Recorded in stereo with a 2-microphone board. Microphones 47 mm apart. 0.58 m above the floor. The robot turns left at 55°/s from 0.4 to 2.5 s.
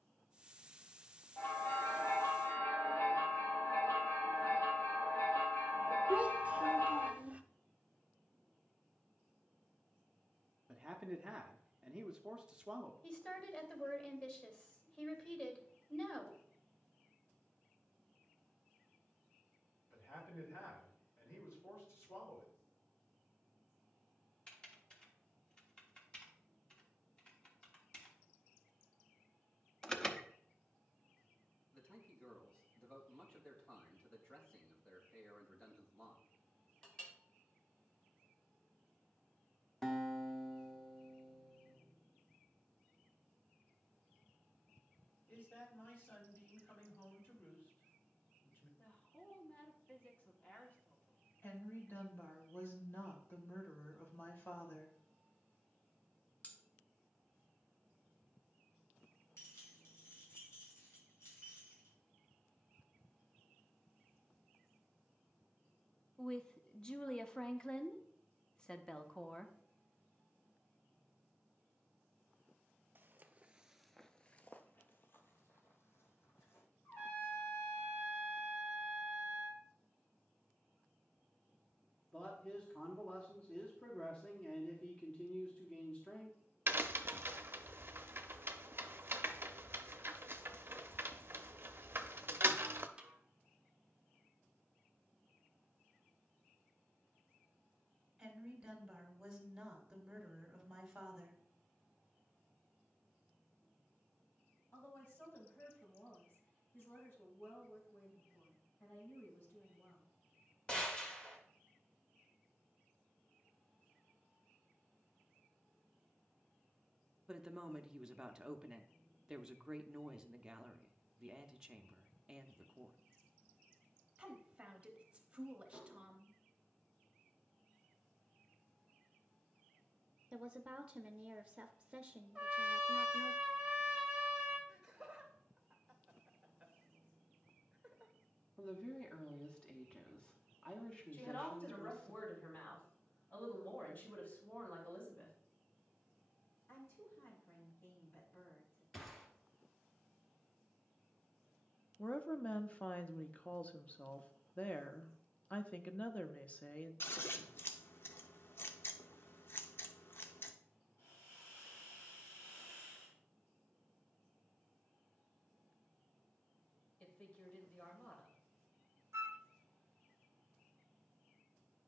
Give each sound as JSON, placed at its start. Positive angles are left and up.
{"t": 1.4, "sound": "a bell", "azimuth_deg": 135, "distance_m": 2.0}
{"t": 6.1, "sound": "a child speaking", "side_deg": -30, "distance_m": 0.7}
{"t": 10.7, "sound": "a man speaking", "side_deg": -15, "distance_m": 0.8}
{"t": 13.0, "sound": "a woman speaking", "side_deg": 30, "distance_m": 2.5}
{"t": 19.9, "sound": "a man speaking", "side_deg": 80, "distance_m": 5.0}
{"t": 24.5, "sound": "typing on a keyboard", "side_deg": 25, "distance_m": 1.7}
{"t": 29.8, "sound": "an alarm", "side_deg": 15, "distance_m": 0.7}
{"t": 31.7, "sound": "a man speaking", "side_deg": 25, "distance_m": 2.5}
{"t": 36.8, "sound": "a clink", "side_deg": 20, "distance_m": 1.7}
{"t": 39.8, "sound": "a guitar", "side_deg": 10, "distance_m": 1.0}
{"t": 45.3, "sound": "a man speaking", "side_deg": 50, "distance_m": 3.5}
{"t": 48.8, "sound": "a woman speaking", "side_deg": 30, "distance_m": 1.5}
{"t": 51.4, "sound": "a woman speaking", "side_deg": 50, "distance_m": 2.0}
{"t": 56.4, "sound": "cutlery clinking", "side_deg": 30, "distance_m": 1.3}
{"t": 59.4, "sound": "keys jangling", "side_deg": 70, "distance_m": 3.5}
{"t": 66.2, "sound": "a woman speaking", "side_deg": 20, "distance_m": 0.7}
{"t": 73.0, "sound": "footsteps", "side_deg": -45, "distance_m": 0.7}
{"t": 76.8, "sound": "a trumpet", "side_deg": 55, "distance_m": 2.5}
{"t": 82.1, "sound": "a man speaking", "side_deg": 25, "distance_m": 1.2}
{"t": 86.7, "sound": "a crack", "side_deg": -50, "distance_m": 0.6}
{"t": 93.0, "sound": "a snare drum", "side_deg": -25, "distance_m": 1.1}
{"t": 98.2, "sound": "a woman speaking", "side_deg": -15, "distance_m": 2.5}
{"t": 104.7, "sound": "a woman speaking", "side_deg": 50, "distance_m": 3.0}
{"t": 110.7, "sound": "a gunshot", "side_deg": 20, "distance_m": 1.5}
{"t": 117.3, "sound": "a woman speaking", "side_deg": -15, "distance_m": 0.6}
{"t": 124.2, "sound": "a woman speaking", "side_deg": -25, "distance_m": 1.0}
{"t": 125.7, "sound": "dishes clattering", "side_deg": 80, "distance_m": 1.9}
{"t": 130.3, "sound": "a woman speaking", "side_deg": -20, "distance_m": 0.7}
{"t": 132.3, "sound": "a trumpet", "side_deg": -15, "distance_m": 1.9}
{"t": 134.7, "sound": "laughter", "side_deg": -15, "distance_m": 1.8}
{"t": 138.6, "sound": "a woman speaking", "side_deg": 20, "distance_m": 1.0}
{"t": 141.1, "sound": "a woman speaking", "side_deg": 35, "distance_m": 4.0}
{"t": 146.7, "sound": "a woman speaking", "side_deg": 60, "distance_m": 4.0}
{"t": 148.9, "sound": "a gunshot", "side_deg": 5, "distance_m": 2.0}
{"t": 152.0, "sound": "a woman speaking", "side_deg": 30, "distance_m": 0.6}
{"t": 157.0, "sound": "scissors", "side_deg": 55, "distance_m": 0.6}
{"t": 161.0, "sound": "a hiss", "side_deg": 75, "distance_m": 4.0}
{"t": 167.0, "sound": "a man speaking", "side_deg": 30, "distance_m": 2.0}
{"t": 169.1, "sound": "a flute", "side_deg": -65, "distance_m": 0.7}